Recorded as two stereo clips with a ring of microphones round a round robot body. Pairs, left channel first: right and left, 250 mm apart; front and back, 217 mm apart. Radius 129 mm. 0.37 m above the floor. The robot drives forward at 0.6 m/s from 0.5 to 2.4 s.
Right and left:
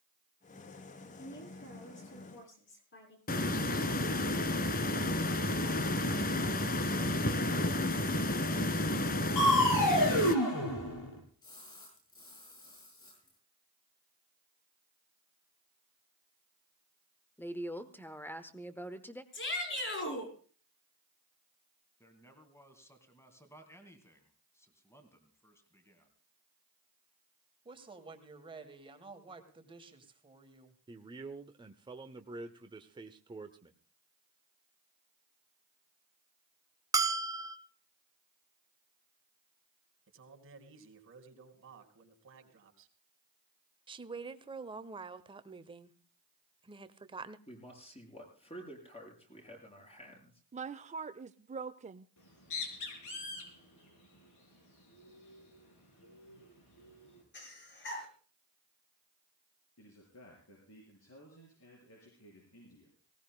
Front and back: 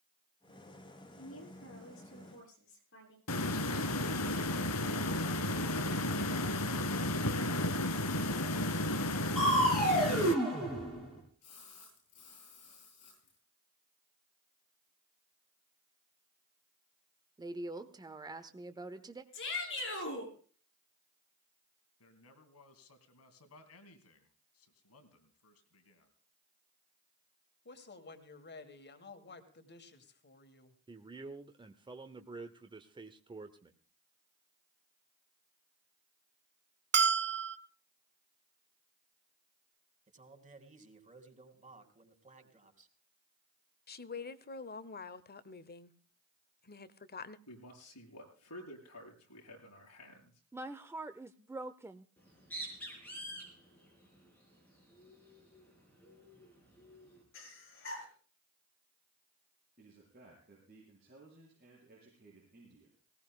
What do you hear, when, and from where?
1.2 s a woman speaking: 40° right, 9.5 m; by 3.2 s 45° right, 9 m
3.3 s a hiss: 30° right, 1.1 m
9.3 s crushing: 90° right, 7.5 m
11.4 s a splash: 15° right, 10 m
17.4 s a woman speaking: 155° right, 1.2 m
19.3 s a shout: 45° right, 6.5 m
22.0 s a man speaking: 10° right, 3 m
27.6 s a woman speaking: 25° left, 2.5 m
30.9 s a man speaking: 140° left, 1.2 m
36.9 s a bell: 165° left, 1.1 m
40.1 s a man speaking: 125° left, 4 m
43.9 s a woman speaking: 25° left, 1.2 m
47.5 s a man speaking: 20° right, 6 m
50.5 s a woman speaking: 115° left, 0.9 m
52.2 s a bird: 85° right, 5.5 m
57.3 s breathing: 40° right, 6.5 m
59.8 s a man speaking: 125° right, 7 m